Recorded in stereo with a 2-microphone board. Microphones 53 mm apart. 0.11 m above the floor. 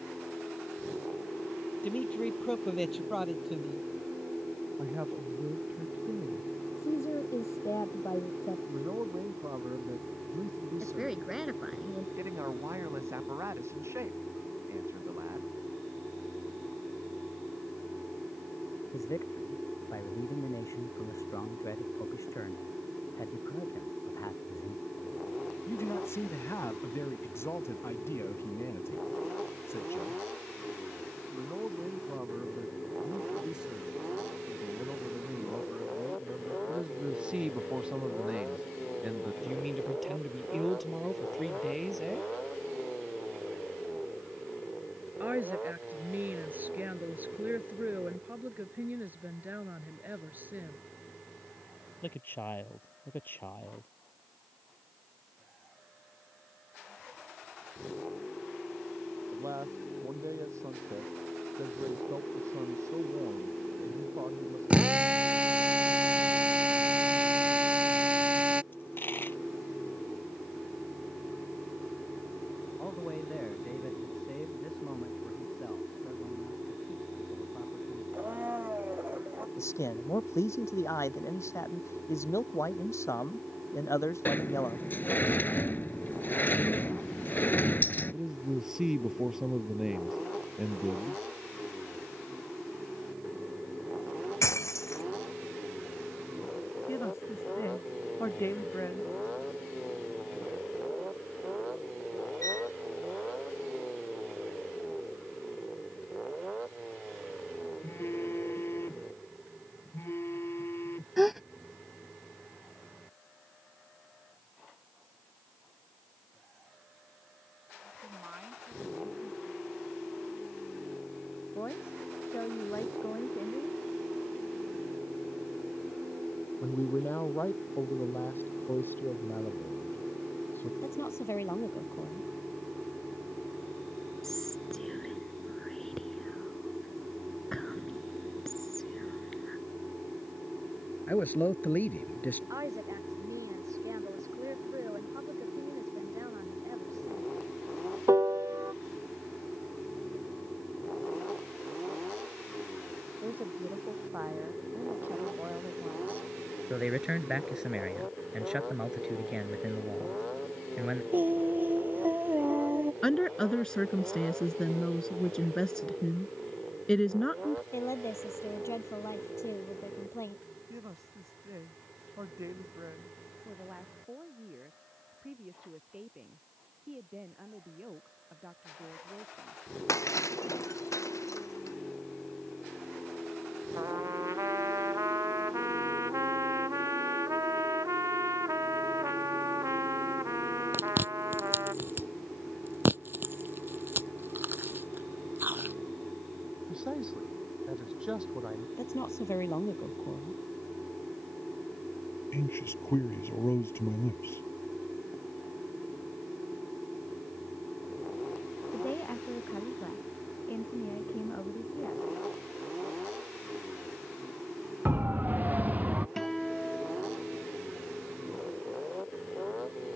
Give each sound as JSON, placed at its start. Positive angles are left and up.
{"t": 1.8, "sound": "a man speaking", "side_deg": 30}
{"t": 4.8, "sound": "a woman speaking", "side_deg": -35}
{"t": 6.8, "sound": "a woman speaking", "side_deg": 70}
{"t": 8.7, "sound": "a man speaking", "side_deg": -70}
{"t": 10.8, "sound": "a woman speaking", "side_deg": -10}
{"t": 12.2, "sound": "a man speaking", "side_deg": -60}
{"t": 18.9, "sound": "a man speaking", "side_deg": 80}
{"t": 25.7, "sound": "a man speaking", "side_deg": 50}
{"t": 31.3, "sound": "a man speaking", "side_deg": -15}
{"t": 36.7, "sound": "a man speaking", "side_deg": -20}
{"t": 39.4, "sound": "a man speaking", "side_deg": 0}
{"t": 45.2, "sound": "a woman speaking", "side_deg": -35}
{"t": 52.0, "sound": "a man speaking", "side_deg": 40}
{"t": 59.3, "sound": "a man speaking", "side_deg": -70}
{"t": 64.7, "sound": "a drill", "side_deg": -25}
{"t": 68.7, "sound": "a dropped coin", "side_deg": 45}
{"t": 72.8, "sound": "a man speaking", "side_deg": 10}
{"t": 78.1, "sound": "a blender", "side_deg": -35}
{"t": 79.6, "sound": "a man speaking", "side_deg": 60}
{"t": 84.2, "sound": "a sliding door", "side_deg": 40}
{"t": 88.1, "sound": "a man speaking", "side_deg": -10}
{"t": 94.4, "sound": "breaking glass", "side_deg": 65}
{"t": 96.9, "sound": "a man speaking", "side_deg": 55}
{"t": 102.4, "sound": "a violin", "side_deg": 85}
{"t": 107.8, "sound": "a phone buzzing", "side_deg": 55}
{"t": 111.2, "sound": "a gasp", "side_deg": -5}
{"t": 118.0, "sound": "a woman speaking", "side_deg": -20}
{"t": 121.5, "sound": "a woman speaking", "side_deg": 50}
{"t": 126.6, "sound": "a man speaking", "side_deg": 40}
{"t": 130.8, "sound": "a woman speaking", "side_deg": 55}
{"t": 134.2, "sound": "whispering", "side_deg": 10}
{"t": 141.1, "sound": "a man speaking", "side_deg": 35}
{"t": 142.5, "sound": "a woman speaking", "side_deg": -80}
{"t": 148.1, "sound": "a piano", "side_deg": -75}
{"t": 153.2, "sound": "a woman speaking", "side_deg": -40}
{"t": 156.7, "sound": "a man speaking", "side_deg": -15}
{"t": 161.1, "sound": "singing", "side_deg": -40}
{"t": 163.0, "sound": "a woman speaking", "side_deg": 15}
{"t": 167.7, "sound": "a woman speaking", "side_deg": 60}
{"t": 170.7, "sound": "a man speaking", "side_deg": -80}
{"t": 173.4, "sound": "a woman speaking", "side_deg": -20}
{"t": 179.9, "sound": "breaking glass", "side_deg": 75}
{"t": 183.8, "sound": "a trumpet", "side_deg": -75}
{"t": 190.7, "sound": "chewing", "side_deg": -45}
{"t": 196.7, "sound": "a man speaking", "side_deg": -15}
{"t": 198.8, "sound": "a woman speaking", "side_deg": 60}
{"t": 202.3, "sound": "a man speaking", "side_deg": 55}
{"t": 208.7, "sound": "a woman speaking", "side_deg": 40}
{"t": 214.8, "sound": "a siren", "side_deg": -40}
{"t": 216.2, "sound": "a guitar", "side_deg": 5}